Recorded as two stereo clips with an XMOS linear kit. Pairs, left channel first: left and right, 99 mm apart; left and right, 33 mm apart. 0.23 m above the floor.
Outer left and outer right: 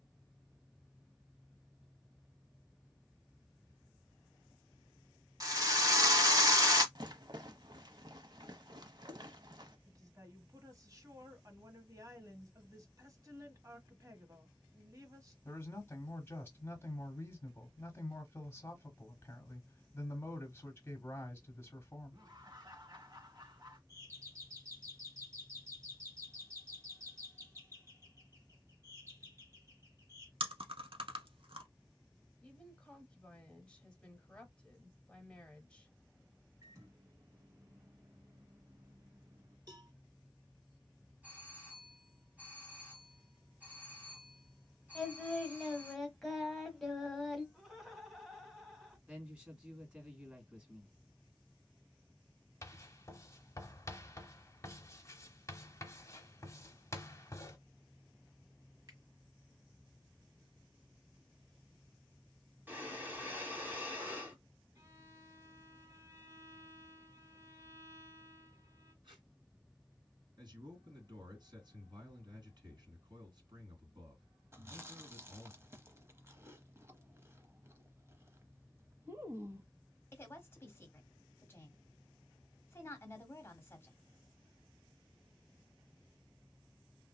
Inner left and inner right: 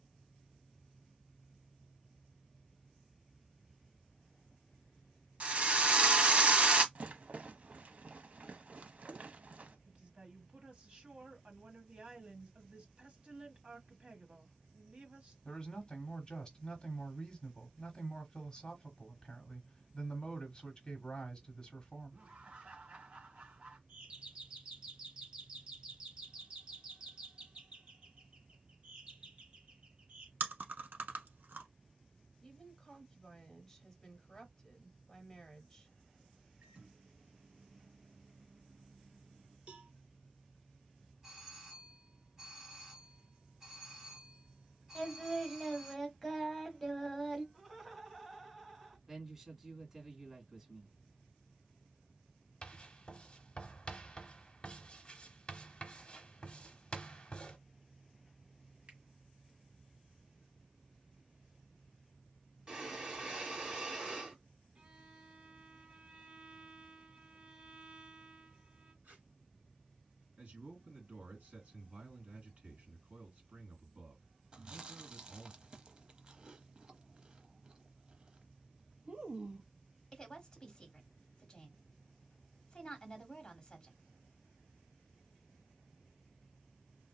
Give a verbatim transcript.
It is that you put us ashore on one of the islands of this pestilent archipelago. You leave us... There is nothing more just, nothing more reasonable, nothing more philosophical, apparently, than the motives which gave rise to this reform. Even concubinage has been corrupted by marriage. Then you shall do whatever you like with me. As you open the door, it sets in violent agitation a coiled spring up above. Nothing of it all. Hmm. If it was to be secret, said Jane, say not another word on the subject.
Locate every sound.
5.4 s a drill: 40° right (ahead or behind), 0.9 m
7.0 s a rattle: 50° right (ahead or behind), 0.6 m
9.9 s a woman speaking: 35° right (ahead or behind), 1.2 m
15.4 s a man speaking: 25° left (ahead or behind), 1.2 m
22.1 s laughter: 35° right (ahead or behind), 1.8 m
23.9 s a doorbell: 35° right (ahead or behind), 2.0 m
30.4 s chewing: 70° right (ahead or behind), 0.8 m
32.4 s a woman speaking: 10° left (ahead or behind), 1.0 m
36.6 s a microwave: 40° right (ahead or behind), 1.8 m
39.7 s a cowbell: 40° right (ahead or behind), 1.0 m
41.2 s a doorbell: 15° right (ahead or behind), 2 m
45.0 s singing: centre (ahead or behind), 1.2 m
47.5 s laughter: centre (ahead or behind), 1.2 m
49.1 s a man speaking: 15° right (ahead or behind), 1.8 m
52.6 s writing: 30° left (ahead or behind), 0.9 m
58.9 s a finger snap: 45° right (ahead or behind), 1.6 m
62.7 s breathing: 20° right (ahead or behind), 1.8 m
64.8 s a violin: 35° right (ahead or behind), 1.9 m
69.0 s tape being pulled: 60° right (ahead or behind), 2.5 m
70.4 s a man speaking: 50° right (ahead or behind), 3 m
74.5 s chewing: 30° right (ahead or behind), 0.7 m
80.1 s a woman speaking: 25° left (ahead or behind), 1.1 m